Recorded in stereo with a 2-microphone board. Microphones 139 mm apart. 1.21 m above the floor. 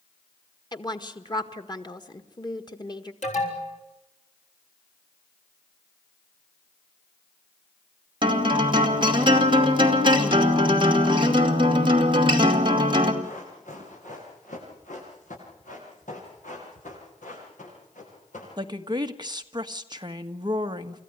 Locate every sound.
0.7 s a woman speaking: 35° left (ahead or behind), 1.6 m
3.2 s an alarm: 70° left (ahead or behind), 5 m
8.2 s a guitar: 40° right (ahead or behind), 2.5 m
13.2 s running footsteps: 75° left (ahead or behind), 9 m; by 18.5 s 70° left (ahead or behind), 14.5 m
18.6 s a woman speaking: 35° right (ahead or behind), 1.5 m